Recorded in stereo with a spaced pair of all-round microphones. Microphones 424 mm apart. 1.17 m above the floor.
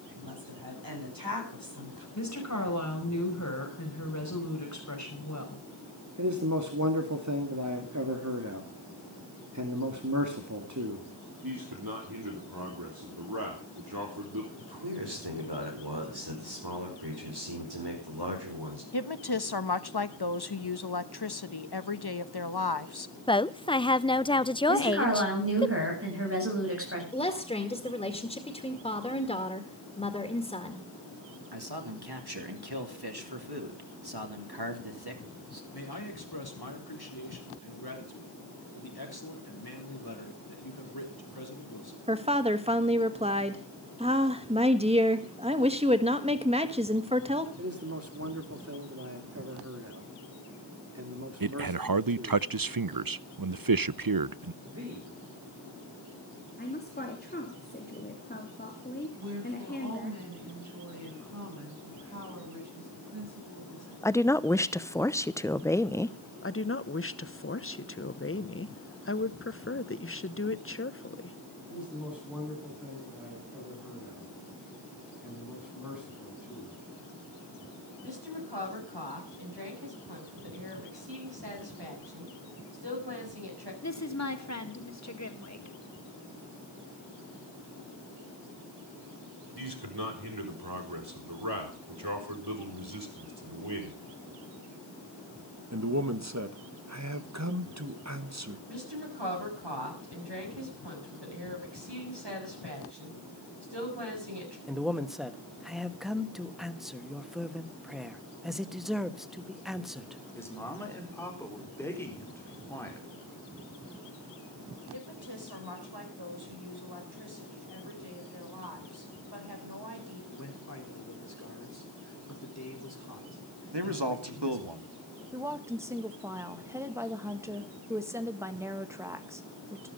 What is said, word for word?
must have had an attack of some kind. Mister Carlyle knew her and her resolute expression well. It is the most wonderful thing that I have ever heard of, and the most merciful, too. These could not hinder the progress of the raft, which offered the... The weirdest thing about it was that the smaller creatures seemed to make the larger ones. Hypnotists are much like those who use electricity every day of their lives. Both, I have no doubt, at your age. Mister Carlyle knew her and her resolute expression. Less strained is the relationship between father and daughter, mother and son. I saw them capture and kill fish for food. Saw them carve the thick... May I express my appreciation and gratitude for the excellent and manly letter that you have written to President Wilson. Her father fondly replied, "Ah, my dear, I wish you would not make matches and foretell." It is the most wonderful thing that I have ever heard of. And the most it had hardly touched his fingers when the fish appeared. I must buy a trunk, said Juliet Cloud thoughtfully, and a handbag. I do not wish to force you to obey me. I do not wish to force you to obey me. I would prefer that you should do it cheerfully. It is the most wonderful thing that I have ever heard of, and the most merciful, too. Mister McClover coughed and drank his punch with an air of exceeding satisfaction, still glancing at Trek. This is my friend, Mister Grimwig. These could not hinder the progress of the raft, which offered little resistance to the wind. And the woman said, "I have come to answer." Mister McClover coughed and drank his punch with an air of exceeding satisfaction, still glancing at... And the woman said, "I have come to answer your fervent prayer, as it deserves to be answered." His mama and papa were begging him to be quiet. Hypnotists are much like those who use electricity every day of their lives, but have no idea. Went by with his guards, but the day was hot. They resolved to build one. We walked in single file, headed by the hunter, who ascended by narrow tracks, with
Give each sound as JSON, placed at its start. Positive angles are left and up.
{"t": 0.1, "sound": "a woman speaking", "side_deg": -55, "distance_m": 8.5}
{"t": 2.1, "sound": "a woman speaking", "side_deg": 40, "distance_m": 5.0}
{"t": 6.2, "sound": "a man speaking", "side_deg": -40, "distance_m": 2.0}
{"t": 11.4, "sound": "a man speaking", "side_deg": -55, "distance_m": 3.0}
{"t": 14.6, "sound": "a man speaking", "side_deg": -65, "distance_m": 4.5}
{"t": 18.9, "sound": "a woman speaking", "side_deg": 60, "distance_m": 1.1}
{"t": 23.3, "sound": "a woman speaking", "side_deg": 10, "distance_m": 0.7}
{"t": 24.7, "sound": "a woman speaking", "side_deg": -30, "distance_m": 8.0}
{"t": 27.1, "sound": "a woman speaking", "side_deg": 15, "distance_m": 2.0}
{"t": 31.5, "sound": "a man speaking", "side_deg": -65, "distance_m": 3.0}
{"t": 35.7, "sound": "a man speaking", "side_deg": 60, "distance_m": 4.0}
{"t": 42.1, "sound": "a woman speaking", "side_deg": -15, "distance_m": 1.7}
{"t": 47.6, "sound": "a man speaking", "side_deg": -35, "distance_m": 2.5}
{"t": 51.4, "sound": "a man speaking", "side_deg": -55, "distance_m": 0.6}
{"t": 54.6, "sound": "a man speaking", "side_deg": -35, "distance_m": 5.0}
{"t": 56.6, "sound": "a woman speaking", "side_deg": 20, "distance_m": 3.0}
{"t": 59.1, "sound": "a woman speaking", "side_deg": -40, "distance_m": 9.0}
{"t": 64.0, "sound": "a woman speaking", "side_deg": 5, "distance_m": 0.8}
{"t": 66.4, "sound": "a woman speaking", "side_deg": 30, "distance_m": 0.9}
{"t": 71.7, "sound": "a man speaking", "side_deg": -5, "distance_m": 9.5}
{"t": 78.0, "sound": "a woman speaking", "side_deg": -60, "distance_m": 7.0}
{"t": 83.8, "sound": "a woman speaking", "side_deg": 40, "distance_m": 2.0}
{"t": 89.5, "sound": "a man speaking", "side_deg": -65, "distance_m": 5.5}
{"t": 95.7, "sound": "a man speaking", "side_deg": -40, "distance_m": 1.6}
{"t": 98.7, "sound": "a woman speaking", "side_deg": -70, "distance_m": 7.0}
{"t": 104.7, "sound": "a man speaking", "side_deg": 0, "distance_m": 1.3}
{"t": 110.3, "sound": "a man speaking", "side_deg": 5, "distance_m": 4.0}
{"t": 114.9, "sound": "a woman speaking", "side_deg": -65, "distance_m": 5.5}
{"t": 120.3, "sound": "a man speaking", "side_deg": 40, "distance_m": 3.5}
{"t": 123.7, "sound": "a man speaking", "side_deg": -70, "distance_m": 2.0}
{"t": 125.3, "sound": "a woman speaking", "side_deg": -5, "distance_m": 1.7}